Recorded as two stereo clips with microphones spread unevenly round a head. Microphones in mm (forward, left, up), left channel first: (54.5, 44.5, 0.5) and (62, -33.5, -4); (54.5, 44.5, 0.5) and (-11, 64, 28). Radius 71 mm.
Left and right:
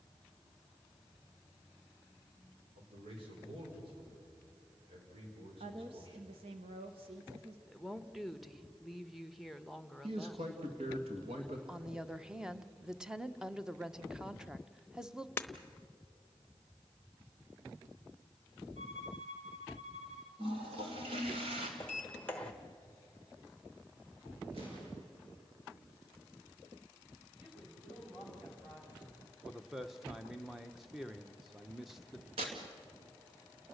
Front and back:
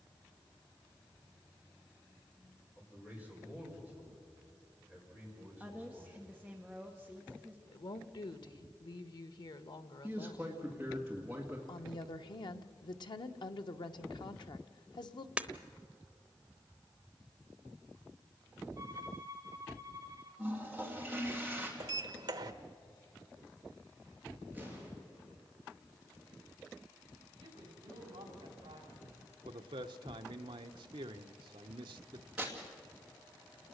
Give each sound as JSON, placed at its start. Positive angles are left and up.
{"t": 2.8, "sound": "a man speaking", "azimuth_deg": -90, "distance_m": 5.5}
{"t": 5.6, "sound": "a woman speaking", "azimuth_deg": -105, "distance_m": 1.0}
{"t": 7.7, "sound": "a woman speaking", "azimuth_deg": 5, "distance_m": 1.2}
{"t": 10.0, "sound": "a man speaking", "azimuth_deg": -115, "distance_m": 1.9}
{"t": 11.7, "sound": "a woman speaking", "azimuth_deg": -5, "distance_m": 1.0}
{"t": 15.4, "sound": "breaking glass", "azimuth_deg": 140, "distance_m": 0.8}
{"t": 18.8, "sound": "a violin", "azimuth_deg": -125, "distance_m": 2.0}
{"t": 20.4, "sound": "a toilet flushing", "azimuth_deg": -110, "distance_m": 3.0}
{"t": 21.8, "sound": "a sliding door", "azimuth_deg": 175, "distance_m": 1.0}
{"t": 24.5, "sound": "an explosion", "azimuth_deg": -100, "distance_m": 7.0}
{"t": 27.4, "sound": "a woman speaking", "azimuth_deg": -170, "distance_m": 4.5}
{"t": 29.4, "sound": "a man speaking", "azimuth_deg": -175, "distance_m": 0.8}
{"t": 32.4, "sound": "tearing paper", "azimuth_deg": -110, "distance_m": 2.5}